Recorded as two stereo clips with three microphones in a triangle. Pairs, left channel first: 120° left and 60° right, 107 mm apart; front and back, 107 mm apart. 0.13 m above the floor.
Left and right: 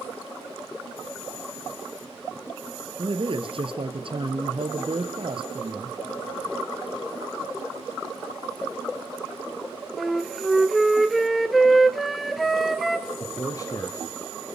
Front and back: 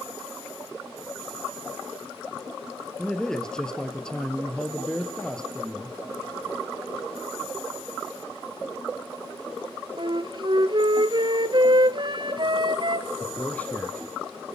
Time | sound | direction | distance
3.0 | a man speaking | 85° right | 2.5 m
10.0 | a flute | 150° right | 1.0 m
13.2 | a man speaking | 75° left | 2.5 m